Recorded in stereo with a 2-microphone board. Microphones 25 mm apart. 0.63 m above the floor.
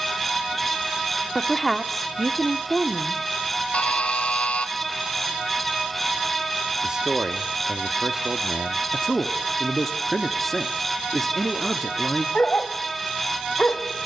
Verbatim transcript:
But perhaps you can inform me. The story of the first old man. A tool, in the most primitive sense, is any object like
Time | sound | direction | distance
1.4 | a woman speaking | 5° left (ahead or behind) | 1.4 m
3.7 | a buzzer | 75° left (ahead or behind) | 1.7 m
6.8 | a man speaking | 25° right (ahead or behind) | 1.3 m
8.9 | a man speaking | 15° left (ahead or behind) | 1.4 m
12.3 | a dog barking | 65° left (ahead or behind) | 1.2 m